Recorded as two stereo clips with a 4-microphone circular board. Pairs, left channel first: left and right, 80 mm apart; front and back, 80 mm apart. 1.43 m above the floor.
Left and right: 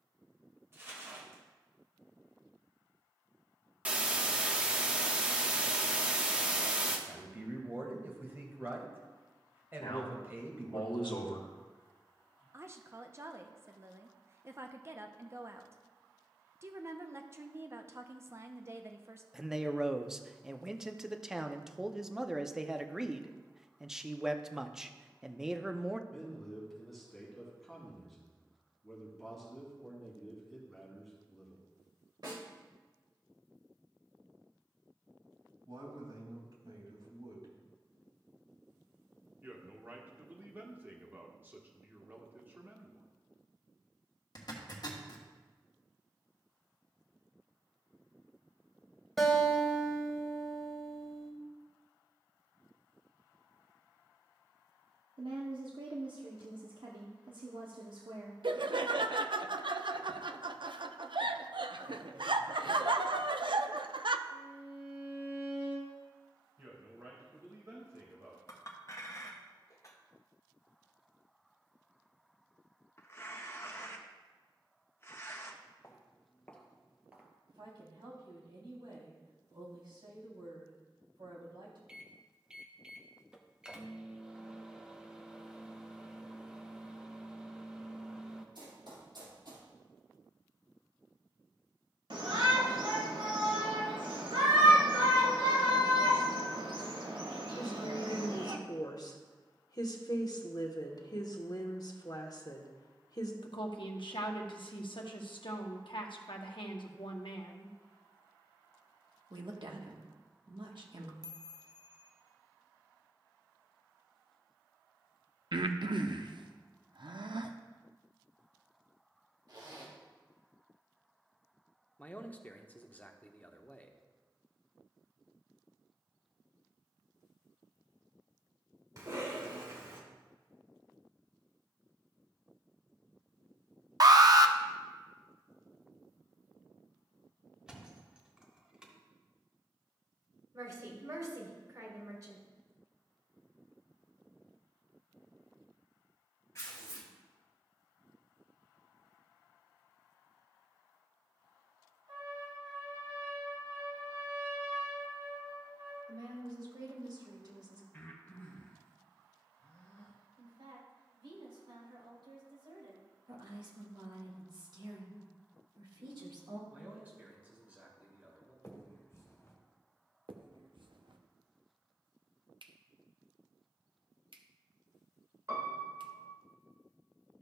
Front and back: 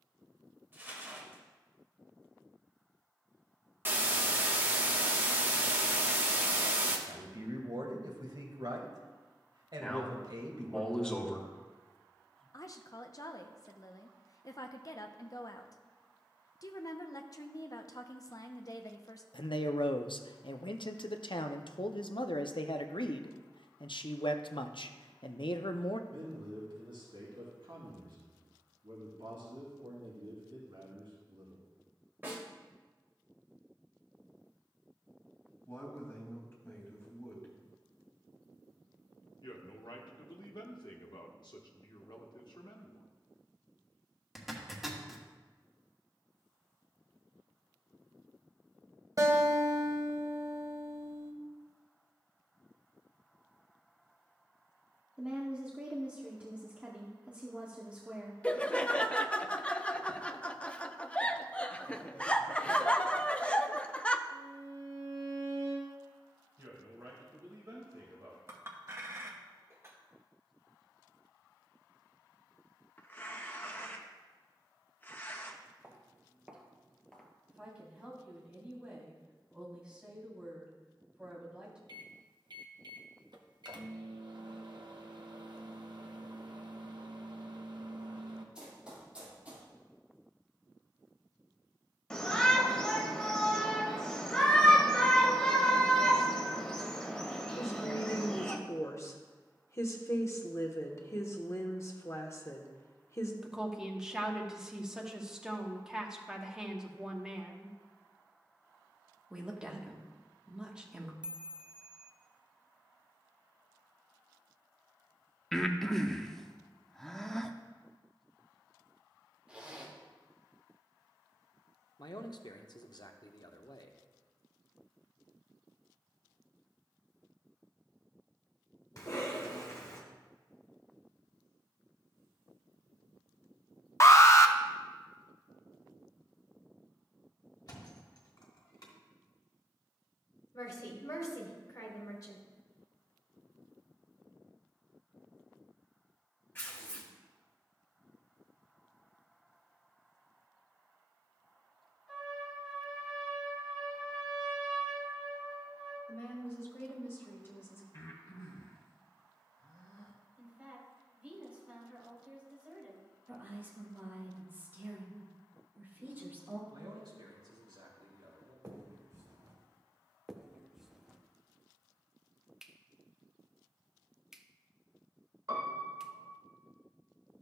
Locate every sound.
0.7 s crumpling: 130° right, 1.5 m
3.9 s a hiss: 150° right, 1.0 m
7.1 s a man speaking: 155° right, 1.6 m
9.8 s a man speaking: 80° left, 1.2 m
12.5 s a woman speaking: 35° right, 0.7 m
19.3 s a man speaking: 5° right, 0.5 m
26.1 s a man speaking: straight behind, 3 m
32.2 s a snare drum: 115° right, 4 m
35.6 s a man speaking: 65° right, 3.5 m
39.4 s a man speaking: 25° right, 1.2 m
44.4 s a zipper: 95° left, 1.3 m
49.2 s a guitar: straight behind, 1.6 m
55.2 s a woman speaking: 105° right, 0.8 m
58.4 s laughter: 75° right, 0.6 m
64.3 s a violin: 155° right, 3.5 m
66.6 s a man speaking: 140° right, 2.0 m
68.5 s a clink: 130° left, 0.9 m
73.0 s tearing paper: 50° left, 0.8 m
75.8 s footsteps: 125° left, 2 m; by 77.3 s 65° right, 1.5 m
77.5 s a woman speaking: 105° right, 3.5 m
81.9 s a microwave: 170° right, 0.8 m
88.5 s running footsteps: 100° right, 4 m; by 89.7 s 115° right, 3 m
92.1 s a shout: 80° right, 1.6 m
97.6 s a woman speaking: 50° left, 1.0 m
103.4 s a woman speaking: 95° left, 0.9 m
109.3 s a woman speaking: 100° right, 1.3 m
111.2 s a chime: 105° left, 0.6 m
115.5 s breathing: 85° right, 0.5 m
119.5 s a zipper: 105° right, 1.8 m
122.0 s a man speaking: 20° left, 0.7 m
129.0 s a cough: 45° right, 2 m
134.0 s an alarm: 50° right, 0.5 m
137.7 s a thud: 15° right, 1.7 m
140.5 s a woman speaking: 45° right, 2.0 m
146.6 s tearing paper: 55° left, 1.8 m
152.1 s a trumpet: 90° right, 4 m
156.1 s a woman speaking: 60° right, 1.9 m
157.9 s breathing: 25° left, 1.7 m
160.4 s a woman speaking: 105° right, 3 m
163.3 s a woman speaking: 115° right, 2.5 m
166.7 s a man speaking: 160° right, 2.5 m
168.6 s a finger snap: 140° left, 1.9 m
170.3 s a finger snap: 95° right, 0.6 m
175.5 s a piano: 140° right, 1.8 m